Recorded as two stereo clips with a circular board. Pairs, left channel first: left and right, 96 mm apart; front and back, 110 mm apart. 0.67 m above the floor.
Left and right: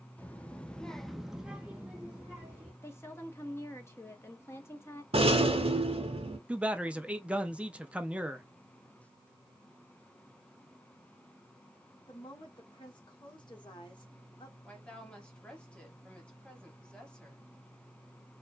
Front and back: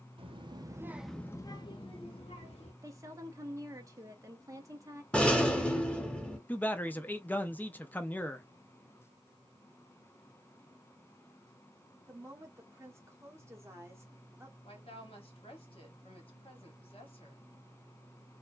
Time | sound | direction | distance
0.2 | a child speaking | 160° left | 1.0 m
2.8 | a woman speaking | 135° left | 1.0 m
5.1 | a rattle | 80° right | 0.9 m
6.5 | a man speaking | 35° right | 0.6 m
12.1 | a woman speaking | 115° left | 1.6 m
14.6 | a woman speaking | 10° left | 1.7 m